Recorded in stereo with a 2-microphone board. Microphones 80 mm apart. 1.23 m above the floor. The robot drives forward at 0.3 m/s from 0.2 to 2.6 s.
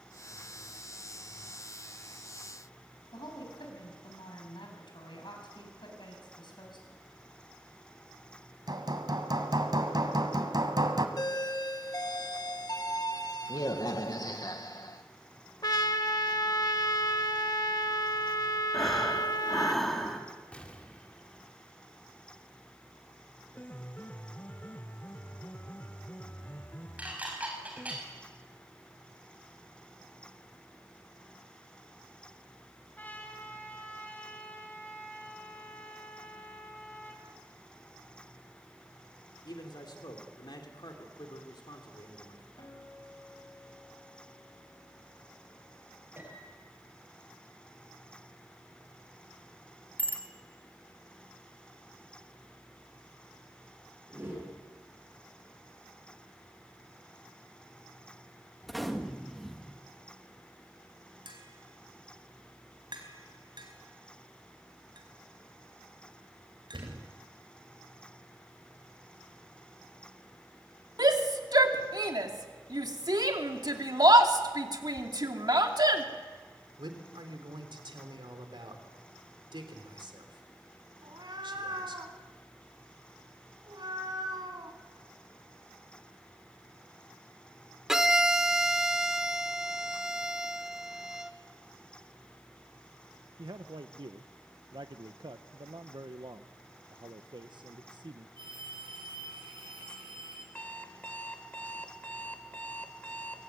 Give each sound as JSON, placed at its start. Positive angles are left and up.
{"t": 3.1, "sound": "a woman speaking", "side_deg": 75, "distance_m": 8.0}
{"t": 8.7, "sound": "hammering", "side_deg": -60, "distance_m": 2.0}
{"t": 11.2, "sound": "a doorbell", "side_deg": 50, "distance_m": 1.7}
{"t": 15.6, "sound": "a trumpet", "side_deg": 60, "distance_m": 1.7}
{"t": 18.7, "sound": "breathing", "side_deg": 0, "distance_m": 3.0}
{"t": 20.5, "sound": "an explosion", "side_deg": 15, "distance_m": 2.0}
{"t": 23.6, "sound": "a piano", "side_deg": 25, "distance_m": 1.1}
{"t": 27.0, "sound": "dishes clattering", "side_deg": -20, "distance_m": 6.5}
{"t": 33.0, "sound": "a trumpet", "side_deg": 20, "distance_m": 3.5}
{"t": 39.5, "sound": "a man speaking", "side_deg": 65, "distance_m": 3.0}
{"t": 42.6, "sound": "a guitar", "side_deg": 70, "distance_m": 8.0}
{"t": 46.2, "sound": "a piano", "side_deg": -25, "distance_m": 9.5}
{"t": 50.0, "sound": "a bicycle bell", "side_deg": 20, "distance_m": 3.0}
{"t": 54.1, "sound": "a whoosh", "side_deg": -30, "distance_m": 9.5}
{"t": 58.6, "sound": "a gunshot", "side_deg": 0, "distance_m": 1.9}
{"t": 61.2, "sound": "tapping", "side_deg": -75, "distance_m": 5.0}
{"t": 66.7, "sound": "a thud", "side_deg": -80, "distance_m": 8.0}
{"t": 71.0, "sound": "a shout", "side_deg": -60, "distance_m": 2.5}
{"t": 76.8, "sound": "a man speaking", "side_deg": -90, "distance_m": 3.5}
{"t": 81.0, "sound": "a cat meowing", "side_deg": -65, "distance_m": 3.0}
{"t": 87.9, "sound": "a violin", "side_deg": -5, "distance_m": 1.2}
{"t": 93.4, "sound": "a man speaking", "side_deg": -75, "distance_m": 0.8}
{"t": 98.4, "sound": "a phone ringing", "side_deg": -80, "distance_m": 6.0}
{"t": 100.5, "sound": "an alarm clock", "side_deg": 20, "distance_m": 2.5}